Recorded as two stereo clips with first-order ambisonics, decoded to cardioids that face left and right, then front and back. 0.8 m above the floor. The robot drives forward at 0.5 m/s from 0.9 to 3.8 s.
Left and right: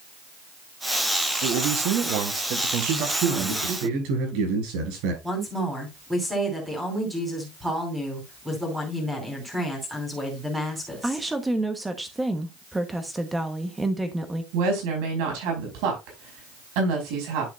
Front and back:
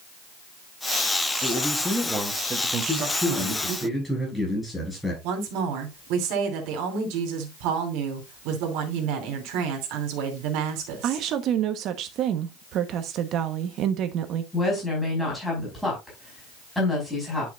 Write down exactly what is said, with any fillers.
It will be seen at once that the thinking documents is stated to have given satisfaction. Once more, we say that the only Jesus Paul knew was the one he met in a trance on his way to Damascus. I shall do no such thing, protested Dolly indignantly. Wessner may not have the pluck, unless he's half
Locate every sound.
1.4 s a man speaking: 75° right, 1.2 m; by 3.9 s 135° right, 1.5 m
2.9 s a man speaking: 85° right, 7 m; by 5.1 s 90° right, 7 m
5.2 s a woman speaking: 175° right, 3 m
11.0 s a woman speaking: 170° right, 1.1 m
14.5 s a woman speaking: 85° right, 5 m